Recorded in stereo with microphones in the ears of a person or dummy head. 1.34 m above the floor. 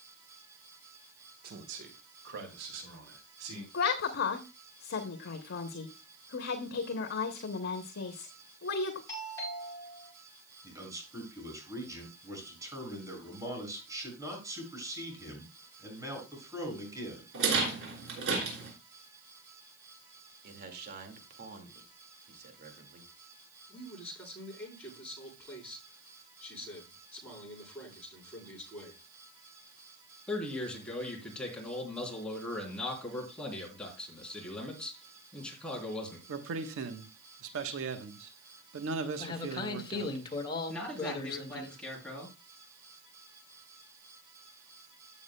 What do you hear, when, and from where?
1.4 s a man speaking: 45° right (ahead or behind), 1.1 m; by 3.6 s 85° right, 4 m
3.7 s a woman speaking: 65° left (ahead or behind), 1.0 m
9.1 s a doorbell: 15° left (ahead or behind), 8 m
10.6 s a man speaking: 20° right (ahead or behind), 6 m
17.3 s a rattle: 75° right (ahead or behind), 3.5 m
20.4 s a man speaking: 60° right (ahead or behind), 2 m
23.7 s a man speaking: 5° left (ahead or behind), 9 m
30.3 s a man speaking: 5° left (ahead or behind), 3.5 m
36.3 s a man speaking: 80° right, 1.2 m
39.2 s a man speaking: 25° left (ahead or behind), 2.0 m
40.7 s a man speaking: 5° left (ahead or behind), 8 m